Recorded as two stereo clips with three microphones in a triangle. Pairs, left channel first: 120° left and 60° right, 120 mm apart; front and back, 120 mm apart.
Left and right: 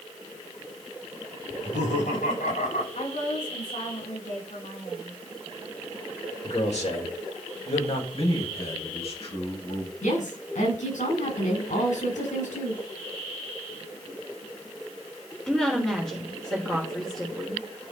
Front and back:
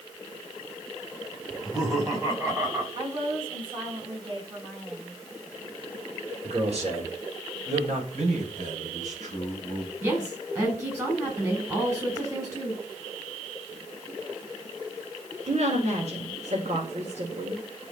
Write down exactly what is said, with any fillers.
I rose and silently gave her my hand. The girl said, "You have knocked many a head, it is true." Yes, and it keeps on happening. All sorts of things, too. "Do not imagine," said Godfrey stiffly,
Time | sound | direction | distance
1.5 | laughter | 120° left | 7.5 m
3.0 | a woman speaking | 135° left | 7.5 m
6.4 | a man speaking | 150° left | 4 m
8.1 | a man speaking | 160° left | 5.5 m
10.0 | a woman speaking | 115° left | 8 m
15.5 | a woman speaking | 155° right | 3.5 m